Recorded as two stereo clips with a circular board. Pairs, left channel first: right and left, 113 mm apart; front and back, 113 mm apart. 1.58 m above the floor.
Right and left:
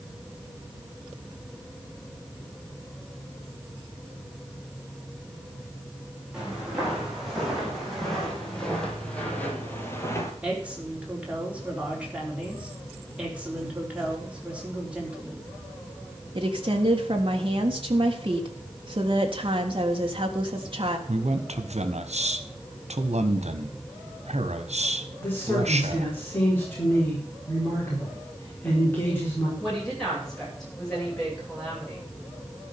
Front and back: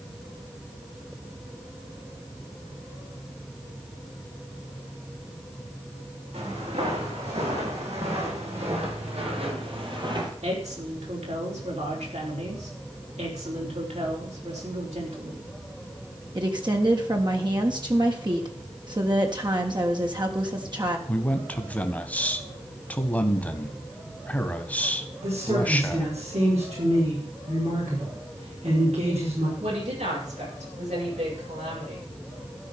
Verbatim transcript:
Excellent hotels for large families. Excellent hotels for single gentlemen. It extended from my hands to my feet, so that at times I was as helpless as a child. We went to Venice, to London, Paris, This circumstance seems to me remarkable and engages my... What he did not expect was any big calamity.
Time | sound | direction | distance
6.3 | footsteps | 175° left | 6 m
10.4 | a woman speaking | 170° left | 4.5 m
16.4 | a woman speaking | 135° left | 1.6 m
21.1 | a man speaking | 80° left | 1.6 m
25.2 | a man speaking | 160° right | 5 m
29.6 | a woman speaking | 175° right | 8.5 m